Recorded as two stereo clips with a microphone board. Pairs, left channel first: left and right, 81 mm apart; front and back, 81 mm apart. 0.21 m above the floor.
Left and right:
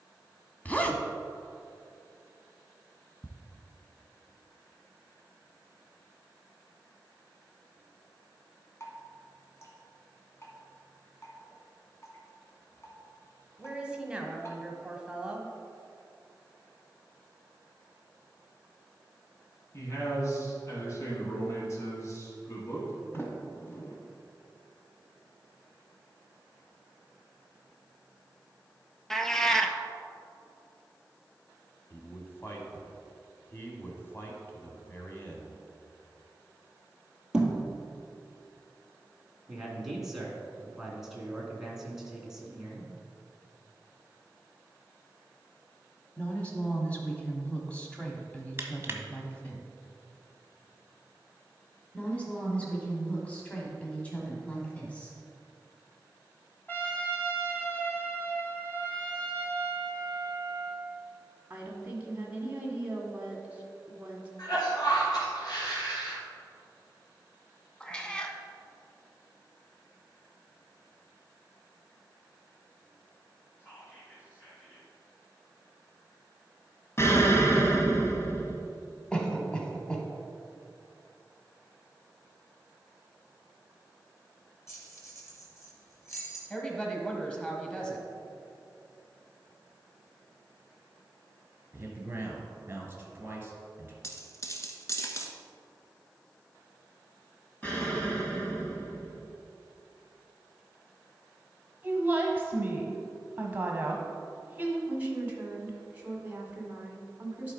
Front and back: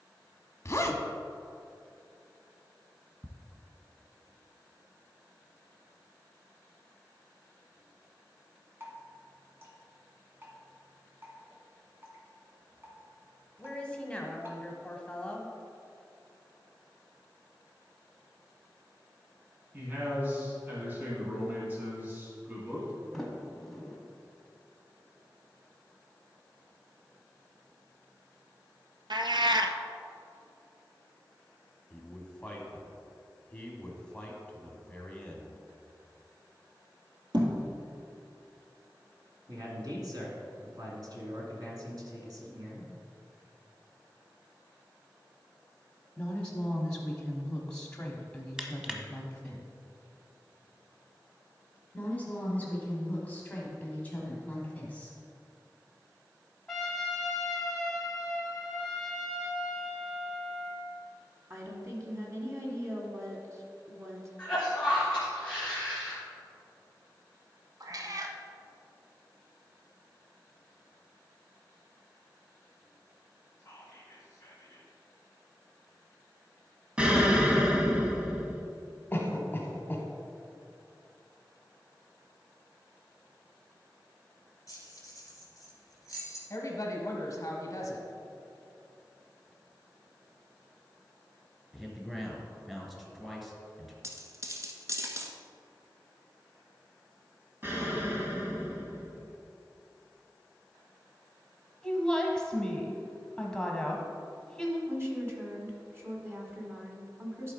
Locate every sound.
0.7 s a zipper: 30° left, 0.7 m
3.2 s ticking: 130° left, 0.8 m
8.8 s dripping: 130° left, 1.6 m
13.6 s a woman speaking: 45° right, 1.0 m
19.7 s a man speaking: 120° left, 2.5 m
23.1 s a sliding door: 80° left, 1.2 m
29.1 s a cat meowing: 175° left, 0.5 m
31.9 s a man speaking: 65° left, 1.3 m
37.3 s a thud: 170° right, 1.5 m
39.5 s a man speaking: 175° right, 2.0 m
46.2 s a woman speaking: 50° left, 1.0 m
48.6 s crushing: 105° right, 0.9 m
51.9 s a woman speaking: 40° left, 1.4 m
56.7 s a trumpet: 80° left, 1.4 m
61.5 s a woman speaking: 150° right, 1.5 m
64.4 s a cough: 75° left, 2.5 m
67.8 s a cat meowing: 165° left, 0.7 m
73.6 s whispering: 45° left, 1.6 m
77.0 s an explosion: 110° left, 1.0 m
79.1 s a cough: 25° left, 1.1 m
84.7 s keys jangling: 40° left, 2.0 m
86.5 s a woman speaking: 20° left, 1.5 m
91.7 s a man speaking: 95° right, 1.7 m
94.0 s a dropped coin: 135° left, 0.9 m
97.6 s an explosion: 140° left, 1.6 m
101.8 s a woman speaking: 70° right, 1.1 m
104.9 s a woman speaking: 145° right, 1.5 m